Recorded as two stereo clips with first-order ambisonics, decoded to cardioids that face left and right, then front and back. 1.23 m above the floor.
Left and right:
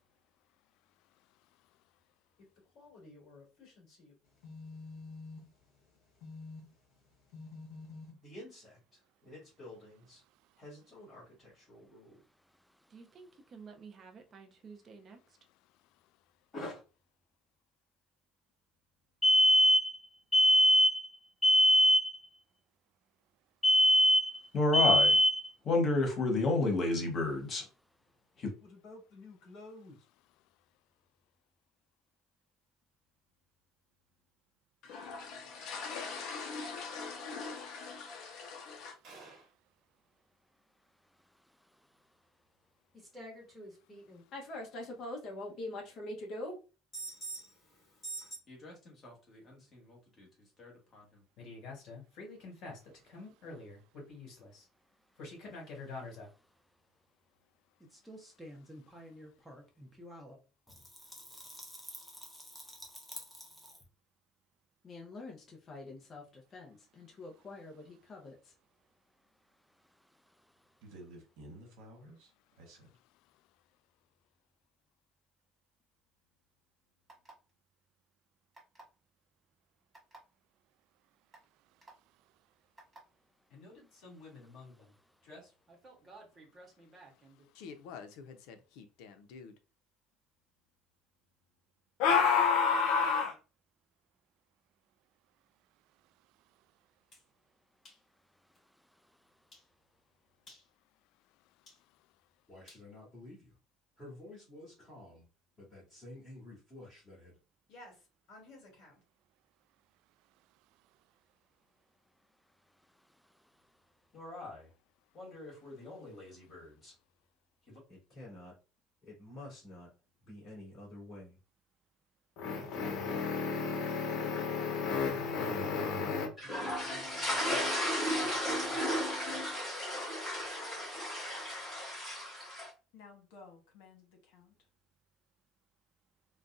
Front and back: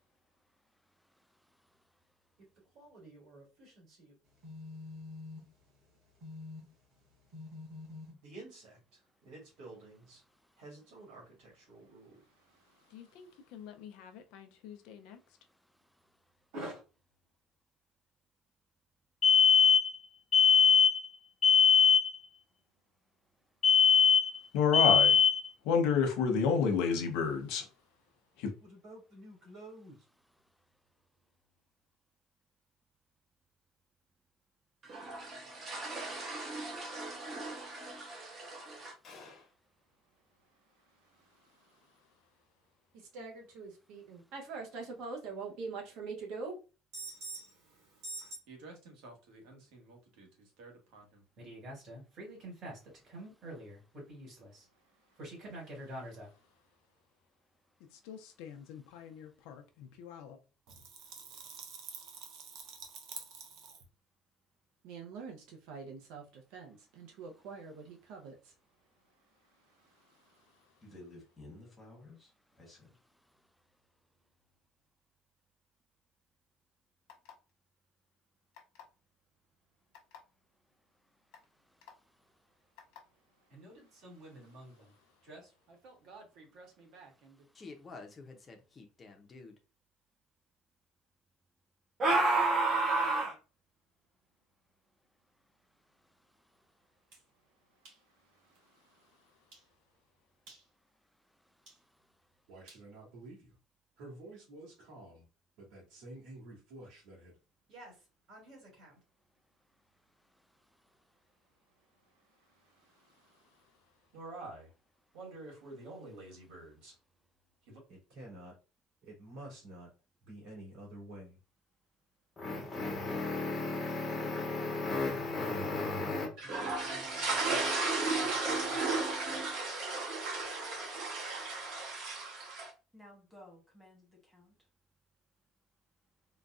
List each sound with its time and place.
2.4 s a man speaking: 140° left, 2 m
4.2 s a phone buzzing: 125° left, 1.8 m
8.2 s a man speaking: 175° left, 1.6 m
12.9 s a woman speaking: 30° right, 0.5 m
16.5 s a thud: 165° left, 2.5 m
19.2 s a fire alarm: 5° left, 1.1 m
24.5 s a man speaking: 25° left, 0.9 m
28.6 s a man speaking: 135° left, 2.5 m
34.8 s a toilet flushing: 120° left, 0.8 m
39.0 s a gunshot: 50° right, 1.1 m
42.9 s a woman speaking: straight behind, 1.2 m
44.3 s a woman speaking: 140° left, 0.9 m
46.9 s an alarm: 155° left, 2 m
48.5 s a man speaking: 160° left, 1.3 m
51.4 s a man speaking: 125° left, 2.5 m
57.8 s a woman speaking: 5° right, 0.6 m
60.7 s a pop: 175° left, 0.6 m
64.8 s a woman speaking: 160° left, 0.6 m
70.8 s a man speaking: 80° right, 1.4 m
77.1 s an alarm clock: 10° right, 1.2 m
83.5 s a man speaking: 130° left, 2.5 m
85.7 s a man speaking: 155° right, 1.0 m
87.5 s a woman speaking: 75° left, 0.6 m
92.0 s a scream: 115° left, 0.6 m
97.1 s a finger snap: 155° left, 2.5 m
102.5 s a man speaking: 160° left, 1.4 m
107.7 s a woman speaking: 125° left, 2.5 m
114.1 s a man speaking: 165° left, 2 m
117.9 s a man speaking: 150° left, 2.5 m
122.4 s a drill: 70° left, 0.8 m
126.4 s a toilet flushing: 170° left, 1.6 m
132.9 s a woman speaking: 95° left, 1.1 m